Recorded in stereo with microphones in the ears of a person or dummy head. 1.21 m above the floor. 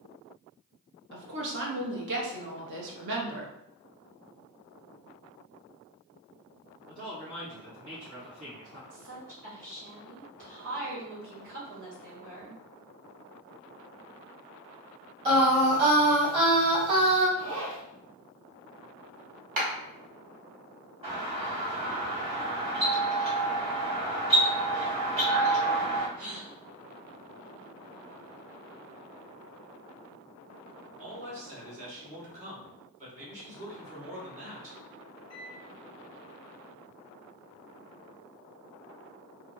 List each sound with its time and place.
1.1 s a woman speaking: 60° right (ahead or behind), 1.0 m
6.9 s a man speaking: 75° right (ahead or behind), 1.2 m
8.9 s a woman speaking: 60° right (ahead or behind), 1.6 m
15.2 s singing: 30° right (ahead or behind), 1.5 m
17.4 s a zipper: 85° right, 1.8 m
19.6 s a clap: 45° right (ahead or behind), 1.5 m
21.0 s a doorbell: 25° right (ahead or behind), 1.2 m
26.2 s a gasp: 65° right (ahead or behind), 1.0 m
31.0 s a man speaking: 35° right (ahead or behind), 1.2 m
35.3 s a microwave: 80° left, 0.8 m